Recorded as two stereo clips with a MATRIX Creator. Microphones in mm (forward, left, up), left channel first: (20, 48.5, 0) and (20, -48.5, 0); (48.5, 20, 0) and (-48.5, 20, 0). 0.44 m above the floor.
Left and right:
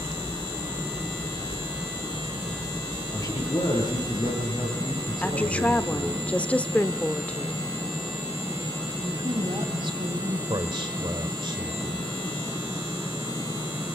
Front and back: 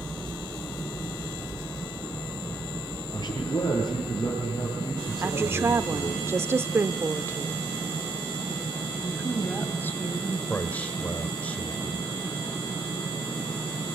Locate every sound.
3.1 s a man speaking: 45° left, 8.5 m
5.2 s a woman speaking: 150° left, 1.0 m
9.0 s a woman speaking: 70° right, 3 m
10.5 s a man speaking: 70° right, 1.4 m